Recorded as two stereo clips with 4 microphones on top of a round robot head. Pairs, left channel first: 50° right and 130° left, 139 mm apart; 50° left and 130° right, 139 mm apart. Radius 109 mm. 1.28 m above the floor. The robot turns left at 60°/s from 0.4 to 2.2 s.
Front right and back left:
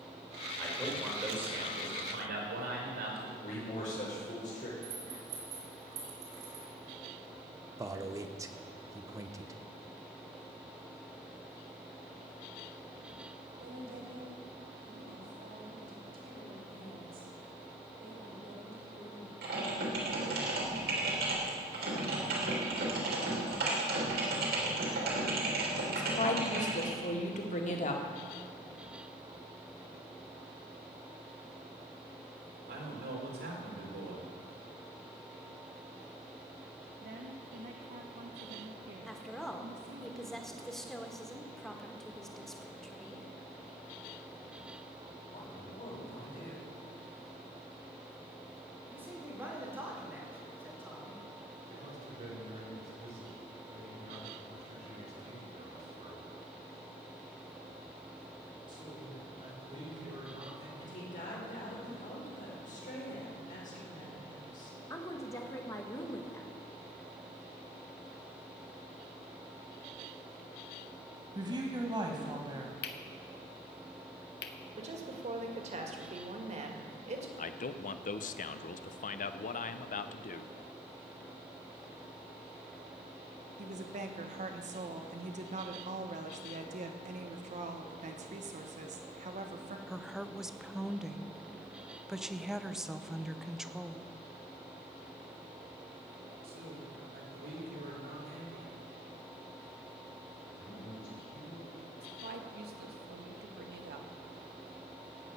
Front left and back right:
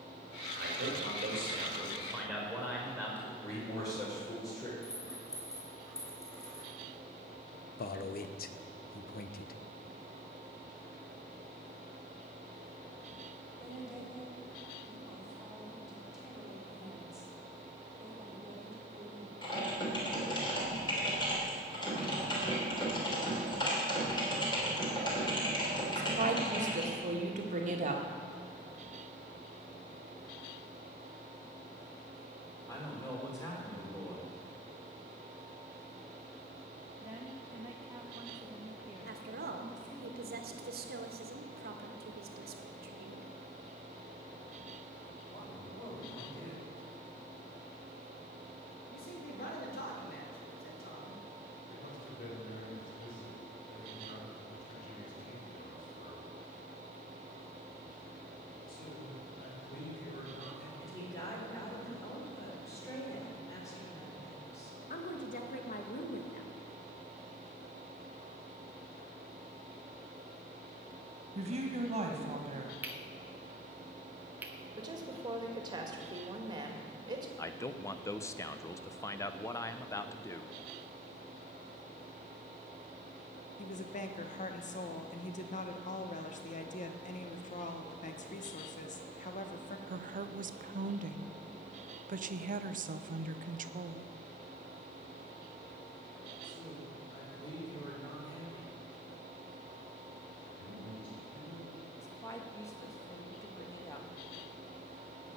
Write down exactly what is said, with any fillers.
I clicked on those samples to find out what I have. Read more such fool's trick. Borrow it, he pointed. It's quite useless for you to bring it up. I don't know what's happening, Lord. After all, he possessed the stoicism proper to his desperate trade. Oh, yeah. You seem to be running the document. I'm going to decorate my room with them. Review your life, Father. But just before the catastrophe, one man, it... I don't want those scoundrels to find out what I am about to do. He was a banker, heart and soul, and he did not at all relish the idea of any withdrawal of the bank's resources. However, her heart was pounding, but she had herself under control. So, I believe you are not happy. It's quite useless for you to bring it up.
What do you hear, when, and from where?
0.6 s a man speaking: 130° right, 5 m; by 3.3 s 135° left, 5 m
3.4 s a man speaking: 15° right, 4.5 m
4.8 s a rattle: 125° left, 4.5 m
7.8 s a man speaking: 60° left, 0.9 m
13.6 s a woman speaking: 145° left, 3.5 m
19.4 s typing on a keyboard: 115° left, 3.5 m
25.9 s a woman speaking: 90° right, 2.0 m
32.7 s a man speaking: 125° left, 3.5 m
37.0 s a woman speaking: 165° left, 1.0 m
39.1 s a woman speaking: 140° right, 1.3 m
45.3 s a man speaking: 15° right, 6.5 m
48.9 s a man speaking: 50° left, 3 m
51.7 s a man speaking: 80° left, 4 m
58.7 s a man speaking: 70° left, 4.5 m
60.8 s a woman speaking: 20° right, 4.5 m
64.9 s a woman speaking: 20° left, 1.5 m
71.3 s a woman speaking: 170° right, 1.7 m
72.8 s cutlery clinking: 50° right, 0.6 m
74.8 s a woman speaking: 170° left, 1.9 m
77.4 s a man speaking: 20° right, 0.7 m
83.6 s a woman speaking: 90° left, 1.3 m
89.9 s a woman speaking: 145° right, 0.7 m
96.4 s a man speaking: 115° left, 4 m
100.5 s a man speaking: 30° right, 5.5 m
101.9 s a woman speaking: 125° left, 1.5 m